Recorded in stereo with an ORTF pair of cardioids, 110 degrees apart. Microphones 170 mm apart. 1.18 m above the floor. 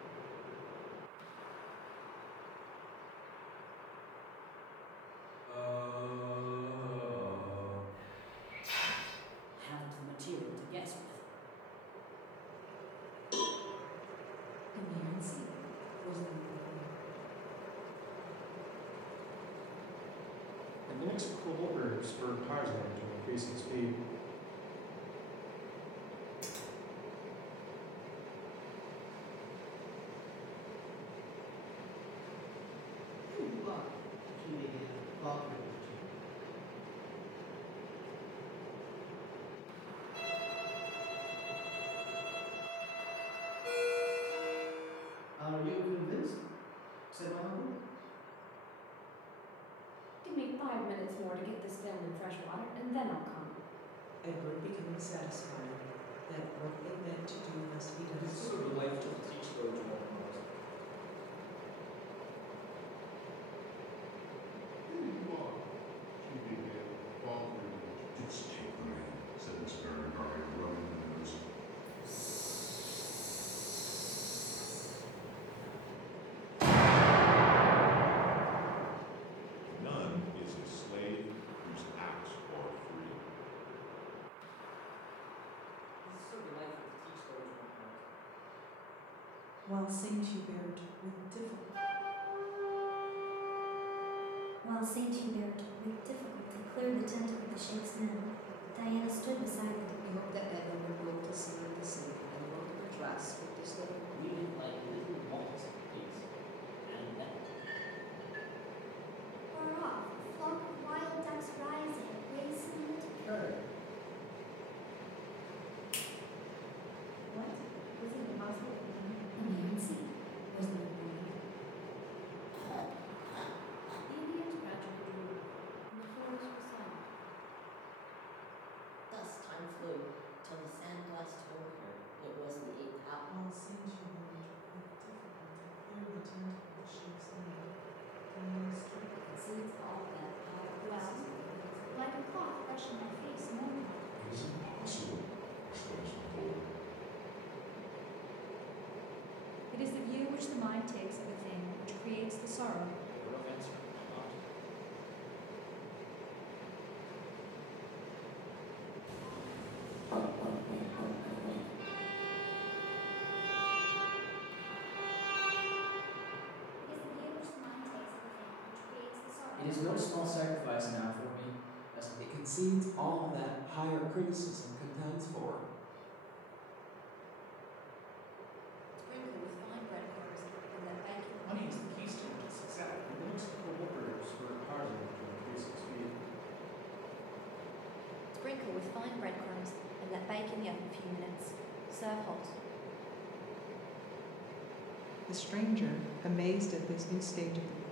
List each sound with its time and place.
5.5 s singing: 60° left, 1.2 m
7.9 s a hiss: 35° left, 0.9 m
9.5 s a man speaking: 70° right, 0.7 m
13.3 s a cowbell: 25° left, 1.0 m
14.8 s a woman speaking: 55° left, 1.8 m
20.9 s a man speaking: 25° right, 0.8 m
26.4 s a finger snap: 5° right, 1.4 m
33.3 s a man speaking: 65° left, 2.0 m
40.1 s a violin: 50° left, 1.8 m
43.6 s a ringtone: 65° left, 1.7 m
45.4 s a man speaking: 60° left, 1.9 m
50.2 s a woman speaking: 40° left, 1.1 m
54.2 s a woman speaking: 5° left, 1.2 m
58.2 s a man speaking: 60° left, 1.2 m
64.9 s a man speaking: 70° left, 1.8 m
68.2 s a man speaking: 65° left, 1.9 m
71.8 s a hiss: 50° left, 1.3 m
76.6 s an explosion: 60° right, 0.8 m
79.7 s a man speaking: 55° left, 0.5 m
86.0 s a man speaking: 30° left, 1.5 m
89.7 s a woman speaking: 10° right, 0.9 m
91.7 s a flute: 30° right, 0.9 m
94.6 s a woman speaking: 60° right, 1.0 m
100.0 s a woman speaking: 25° right, 0.7 m
104.2 s a man speaking: 20° left, 1.2 m
107.4 s a clink: 5° right, 1.2 m
109.5 s a woman speaking: straight ahead, 1.3 m
113.2 s a man speaking: 50° left, 1.2 m
115.9 s a clap: 60° left, 0.6 m
117.3 s a woman speaking: 10° left, 1.2 m
119.4 s a woman speaking: 65° left, 0.9 m
122.5 s chewing: 5° right, 1.0 m
124.1 s a woman speaking: 60° left, 0.5 m
129.1 s a woman speaking: 50° right, 0.9 m
133.3 s a woman speaking: 25° left, 1.5 m
139.1 s a woman speaking: 60° left, 2.0 m
140.8 s a woman speaking: 45° right, 0.7 m
144.2 s a man speaking: 55° left, 1.6 m
149.7 s a woman speaking: 55° right, 0.5 m
153.0 s a man speaking: 40° left, 0.6 m
159.1 s knocking: 65° left, 1.8 m
161.8 s a violin: 30° right, 0.5 m
166.8 s a woman speaking: 35° left, 1.7 m
169.6 s a man speaking: 55° left, 1.1 m
172.2 s a woman speaking: 15° right, 1.0 m
179.0 s a woman speaking: 25° right, 0.7 m
181.4 s a woman speaking: 60° right, 1.0 m
183.1 s a man speaking: 10° right, 1.3 m
188.3 s a woman speaking: 5° right, 0.5 m
195.3 s a woman speaking: straight ahead, 0.5 m